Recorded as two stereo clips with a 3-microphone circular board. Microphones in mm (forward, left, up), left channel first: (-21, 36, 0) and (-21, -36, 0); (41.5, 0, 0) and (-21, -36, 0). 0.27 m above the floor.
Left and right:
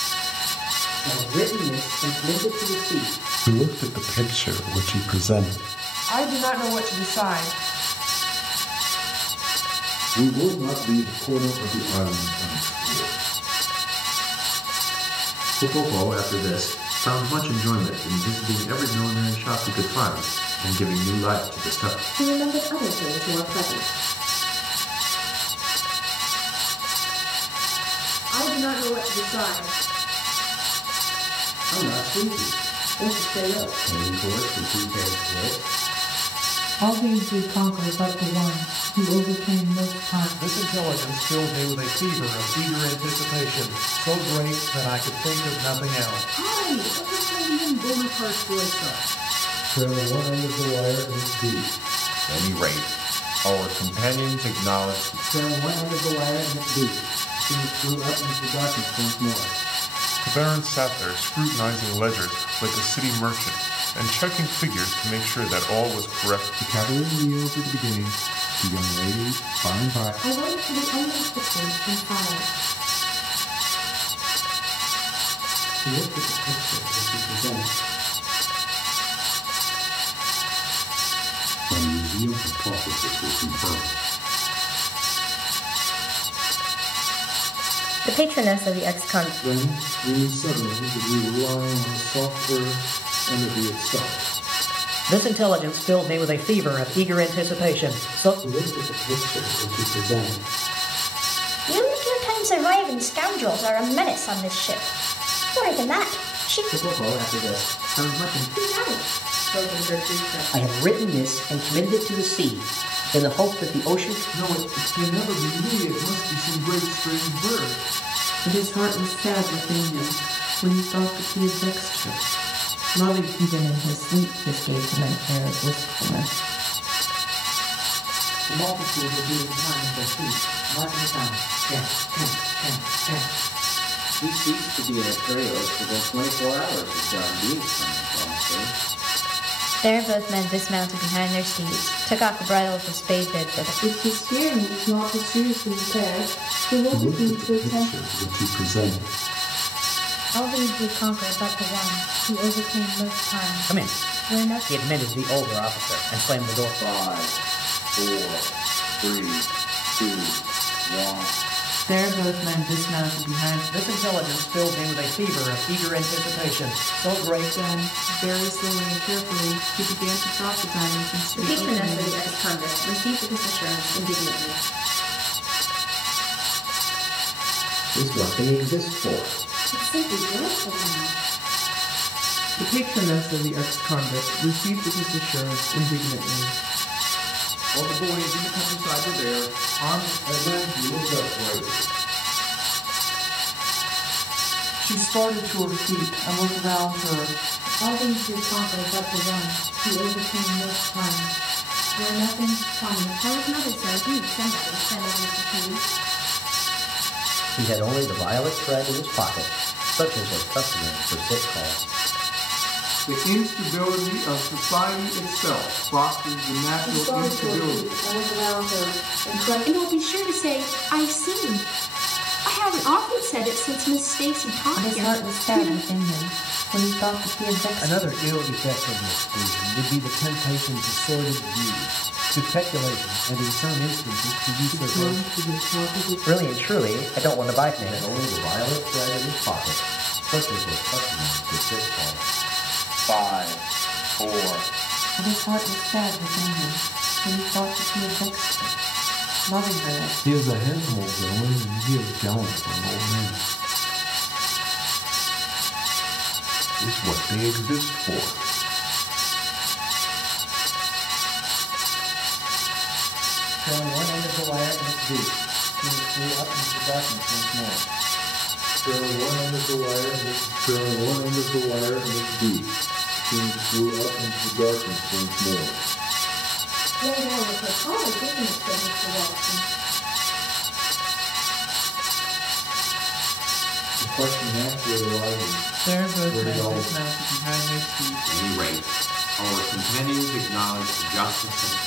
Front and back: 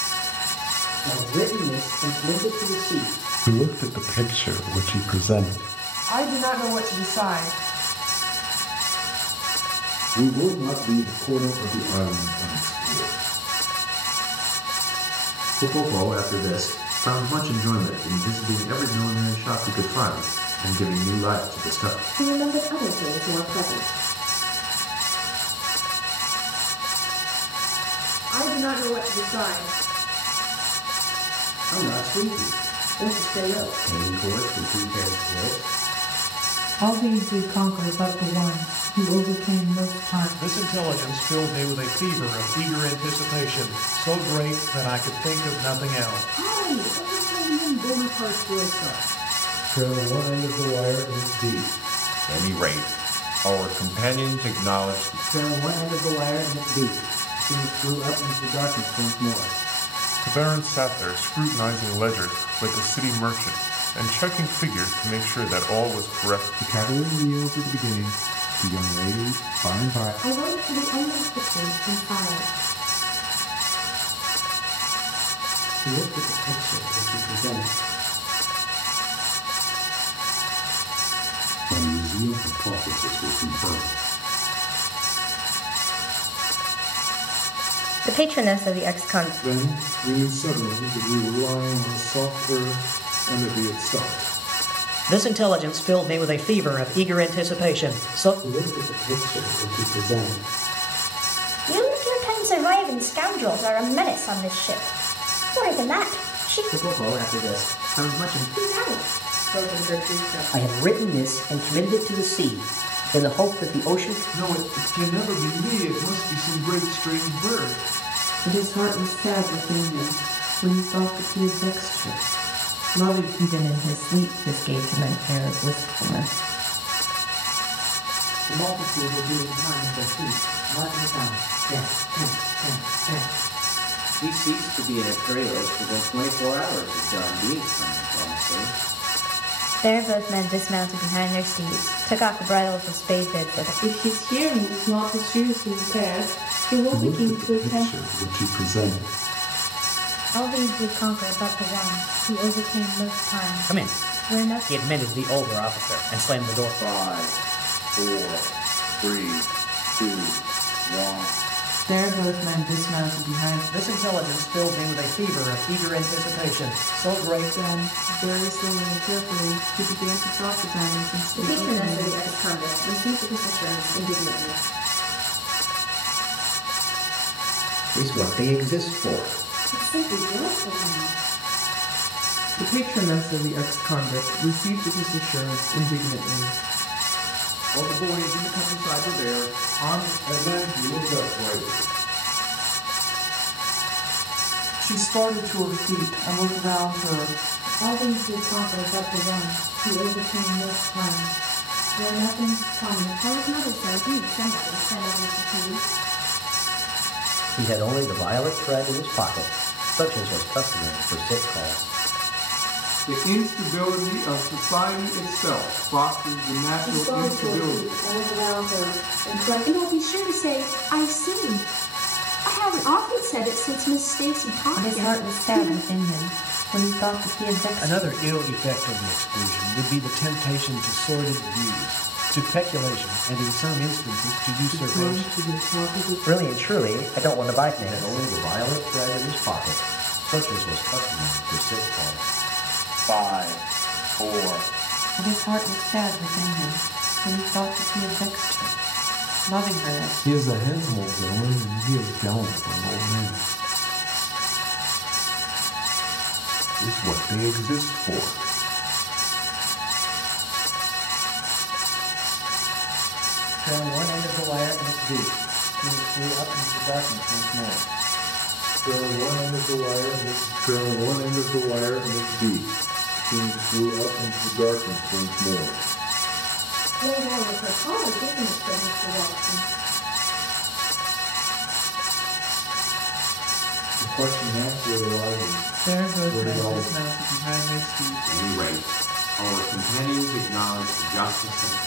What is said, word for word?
I've written this and committed to receipt. He looked at the picture which he presented. I do not know what to decide. We will not leave the corner of the island unexplored. Popopo, after this, found much enjoyment in visiting every millinery shop he could find and giving new life to the stuff. He remembered other things more pleasant. I do not know what to decide. I'm not sleepy. Want to stay up? Paying course and prepaid course. All these we conquered but the one who overcame most times. This intelligence filled me with a fever of eager anticipation, so great that I could think of nothing else. Hi, Napoleon Bonaparte's voice up. Trail one end of the wire is deep. At any rate, our companions acknowledged. Trail one end of the wire and it's deep. Things flew up into the darkness once more. The Baron sat there, scrutinizing ledgers like a city merchant, and checking figures to make sure that all was correct. The cavalry wheels at the beginning, the young lady, by and by. I went to the end of the pictures and fired. He looked at the picture which he presented. The museum hypothesis was confirmed. The patroness of the ex-convict. Then we knew suddenly that we were lying on a soft earth and that we had stopped. This intelligence filled me with a fever of eager anticipation. So we looked at the picture which he presented. You Lieutenant surviving scoundrels are a menace on this ship. More than that, she... Popopo, after this, found much in... I have written this and committed it to the sea, in the hope that the ocean... No, it, it can never be me. It must be some great strange bird. But his heart was sad within him when he thought that he had vexed her. Not even in his sleep this gave him an air of wistfulness. The multitude will be in time of their feet. Martin it down. Ten, ten, ten, ten. We ceased to be at Trails for those twenty-four hours as John Deeds on the cross. There both men dismounted behind their steeds, took off the bridles and spade beds with it. If his hearing is not as seriously impaired, he will begin to attempt which he presented. All these we conquered but the one who overcame most times. Come in. We're enough. He admitted the older officer and slammed the door. Five, four, three, two, one. There both men dismounted behind. This intelligence filled me with a fever of eager anticipation, so great. Then, very slowly and carefully, he began to drop the diamonds and speak. The patroness of the ex-convict received this assurance indignantly. Is what they exist for. It's simply dreadful now. The patroness of the ex-convict received this assurance indignantly. All the boys in the countryside were there, armed and led you looked upright. She started to her feet and looked around her. All these were conquered but the one who overcame most times. There are nothing common. How his mother said he would send out and send over to tea. He had only the violet thread in his pocket, such as was customary for sick calls. The instability of society itself fosters the natural instability. And you'll be sure to say, I see. I haven't often said it since Miss Stacy taught him. His heart was sad within him when he thought that he had vexed. Another ill effect of the exclusion would be the temptation to sordid views, to speculation, and in some instances to usurpation. Really and truly, I don't want to buy things. He had only the violet thread in his pocket, such as was customary for sick calls. Five, four. And his heart was sad within him when he thought that he had vexed her, loving her. He is a handsome old gentleman, and he is gallant for an old man. Is what they exist for. Turn one end of the wire and it's deep. He flew up into the darkness once more. Turn one end of the wire and it's turn one end of the wire and it's deep. Things flew up into the darkness once more. Well, now with her collar, isn't it, said Mister Watson? The question naturally arises. There goes my dismounted behind their feet. At any rate, our companions acknowledged the justice of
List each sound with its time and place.
1.1 s a man speaking: 160° right, 4 m
3.5 s a man speaking: 20° left, 1.2 m
6.1 s a woman speaking: 175° left, 2 m
10.2 s a man speaking: 155° left, 5 m
15.6 s a man speaking: 175° left, 3.5 m
22.2 s a woman speaking: 135° right, 3.5 m
28.3 s a woman speaking: 145° left, 4.5 m
31.7 s a man speaking: 70° left, 4.5 m
36.8 s a woman speaking: 115° right, 2.5 m
40.4 s a man speaking: 75° right, 1.9 m
46.3 s a woman speaking: 150° right, 2.5 m
49.7 s a man speaking: 100° left, 5 m
52.3 s a man speaking: 95° right, 1.2 m
55.3 s a man speaking: 75° left, 2.5 m
60.3 s a man speaking: 30° left, 1.1 m
66.6 s a man speaking: 20° right, 1.6 m
70.2 s a woman speaking: 70° left, 3.5 m
75.8 s a man speaking: 110° left, 3 m
81.7 s a man speaking: 15° left, 3 m
88.0 s a woman speaking: 90° right, 0.9 m
89.4 s a man speaking: 80° left, 5 m
95.1 s a man speaking: 80° right, 1.0 m
98.4 s a man speaking: 170° left, 8.5 m
101.7 s a woman speaking: 175° left, 1.6 m
106.7 s a man speaking: 115° left, 2 m
108.6 s a woman speaking: 155° left, 3.5 m
110.5 s a man speaking: 15° right, 1.6 m
114.3 s a man speaking: 135° left, 3 m
118.5 s a woman speaking: 175° left, 4 m
123.4 s a woman speaking: 100° right, 1.7 m
128.5 s a man speaking: 160° right, 7 m
134.2 s a man speaking: 85° left, 5 m
139.8 s a woman speaking: 10° left, 1.3 m
143.8 s a woman speaking: 135° left, 5 m
146.9 s a man speaking: 70° left, 2.5 m
150.3 s a woman speaking: 40° right, 1.2 m
153.7 s a man speaking: 75° right, 0.9 m
156.8 s a man speaking: 80° left, 4 m
161.9 s a woman speaking: 140° right, 1.9 m
163.7 s a man speaking: 140° right, 1.6 m
167.6 s a woman speaking: straight behind, 2.5 m
171.3 s a woman speaking: 175° right, 3.5 m
177.9 s a man speaking: 120° left, 4 m
179.7 s a woman speaking: 155° right, 6.5 m
182.6 s a woman speaking: 20° right, 2.0 m
187.7 s a man speaking: 5° right, 3 m
190.3 s a man speaking: 150° left, 6.5 m
194.8 s a woman speaking: 140° right, 1.9 m
197.8 s a woman speaking: 165° right, 5.5 m
203.2 s a woman speaking: 5° right, 3 m
207.6 s a man speaking: 15° right, 1.6 m
213.1 s a man speaking: 50° left, 3 m
216.8 s a woman speaking: 165° left, 8.5 m
219.7 s a woman speaking: 5° right, 2.5 m
224.8 s a woman speaking: 70° left, 1.9 m
227.8 s a man speaking: 110° left, 1.3 m
234.7 s a woman speaking: 60° left, 3 m
236.3 s a man speaking: 50° left, 1.2 m
237.8 s a man speaking: 130° left, 2 m
243.1 s a man speaking: 165° left, 1.5 m
245.2 s a woman speaking: 75° right, 1.9 m
250.2 s a man speaking: 35° left, 2 m
256.8 s a man speaking: 30° left, 1.7 m
263.6 s a man speaking: 105° right, 2 m
268.8 s a man speaking: 155° right, 7.5 m
270.6 s a man speaking: 95° left, 4.5 m
277.0 s a woman speaking: 175° left, 7 m
284.0 s a man speaking: 150° right, 5.5 m
285.9 s a woman speaking: 165° right, 1.3 m
288.3 s a man speaking: 5° left, 3 m